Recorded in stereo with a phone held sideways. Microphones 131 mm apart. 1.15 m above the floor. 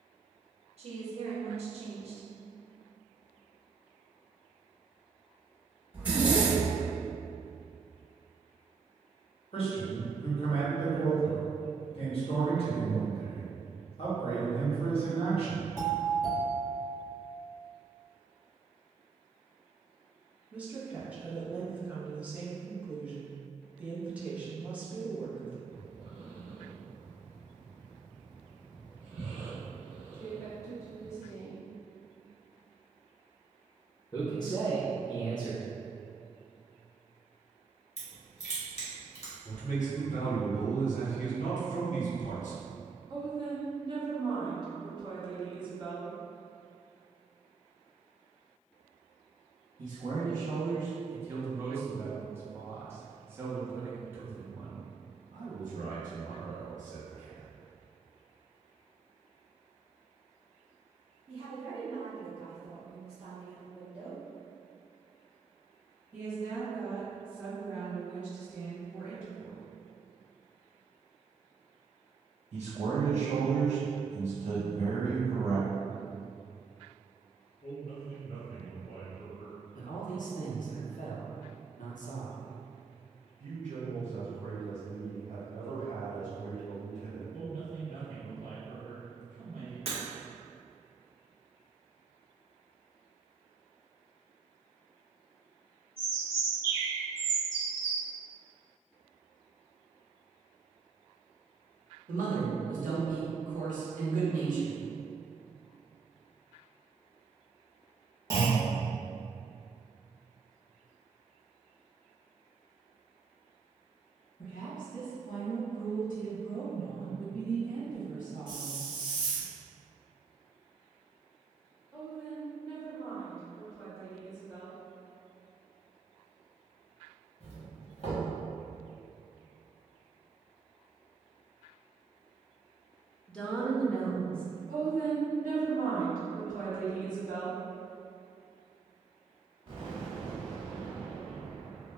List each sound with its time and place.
0.8 s a woman speaking: 50° right (ahead or behind), 0.7 m
5.9 s a zipper: 15° right (ahead or behind), 1.0 m
9.5 s a man speaking: 45° left (ahead or behind), 0.9 m
15.8 s a doorbell: 25° left (ahead or behind), 1.1 m
20.5 s a woman speaking: 10° right (ahead or behind), 0.6 m
25.7 s breathing: 70° right (ahead or behind), 1.3 m
30.1 s a woman speaking: 20° left (ahead or behind), 0.7 m
34.1 s a man speaking: 30° left (ahead or behind), 0.5 m
38.0 s crushing: 55° left (ahead or behind), 0.9 m
39.5 s a man speaking: 70° left (ahead or behind), 0.8 m
43.1 s a woman speaking: 35° right (ahead or behind), 0.6 m
49.8 s a man speaking: 80° right, 1.2 m
51.1 s a man speaking: 20° right (ahead or behind), 0.6 m
55.3 s a man speaking: 75° right (ahead or behind), 1.1 m
61.3 s a woman speaking: 35° right (ahead or behind), 0.6 m
66.1 s a woman speaking: 5° right (ahead or behind), 1.1 m
72.5 s a man speaking: 60° right (ahead or behind), 1.3 m
77.6 s a man speaking: 70° left (ahead or behind), 0.7 m
79.8 s a man speaking: 75° left (ahead or behind), 0.6 m
83.4 s a man speaking: 55° right (ahead or behind), 1.2 m
87.3 s a man speaking: 70° right (ahead or behind), 1.1 m
89.9 s breaking glass: 50° right (ahead or behind), 0.5 m
96.0 s a bird: 30° left (ahead or behind), 0.9 m
102.1 s a man speaking: 85° right, 0.9 m
108.3 s a clunk: 25° right (ahead or behind), 0.8 m
114.4 s a woman speaking: 85° left, 1.0 m
118.5 s a hiss: 35° right (ahead or behind), 0.6 m
121.9 s a woman speaking: 5° left (ahead or behind), 0.7 m
127.4 s a doorbell: 50° left (ahead or behind), 0.9 m
133.3 s a woman speaking: 10° left (ahead or behind), 0.5 m
134.7 s a woman speaking: 90° right, 1.1 m
139.7 s an explosion: 35° right (ahead or behind), 1.0 m